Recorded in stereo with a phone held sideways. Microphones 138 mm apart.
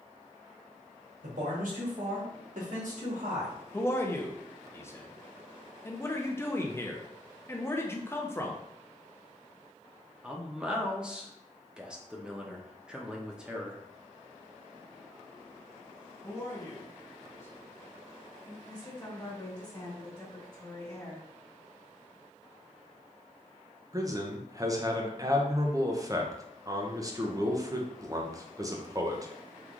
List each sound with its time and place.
1.2 s a man speaking: 80° right, 1.4 m; by 3.5 s 60° right (ahead or behind), 2 m
3.7 s a man speaking: 20° left (ahead or behind), 0.5 m
10.2 s a man speaking: 5° right (ahead or behind), 0.6 m
16.2 s a man speaking: 20° left (ahead or behind), 1.2 m
18.6 s a woman speaking: 25° left (ahead or behind), 1.2 m
23.9 s a man speaking: 25° right (ahead or behind), 0.5 m